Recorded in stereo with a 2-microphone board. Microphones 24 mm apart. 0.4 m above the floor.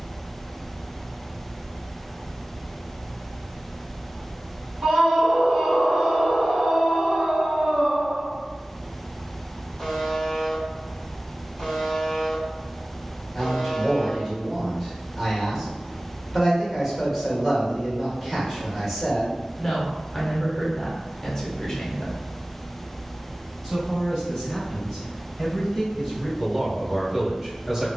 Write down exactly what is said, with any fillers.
How much more did you want? I asked. But I think I spoke so low that he did not catch what I said. No, I never heard that, answered Grushenka. So far as this happens, everything is ripped along of our village, as I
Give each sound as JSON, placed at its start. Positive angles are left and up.
{"t": 4.8, "sound": "a scream", "side_deg": -35, "distance_m": 1.1}
{"t": 9.8, "sound": "a buzzer", "side_deg": 15, "distance_m": 1.6}
{"t": 13.3, "sound": "a man speaking", "side_deg": -5, "distance_m": 1.4}
{"t": 19.6, "sound": "a woman speaking", "side_deg": 15, "distance_m": 0.9}
{"t": 23.6, "sound": "a man speaking", "side_deg": 0, "distance_m": 1.9}
{"t": 26.4, "sound": "a man speaking", "side_deg": -25, "distance_m": 1.1}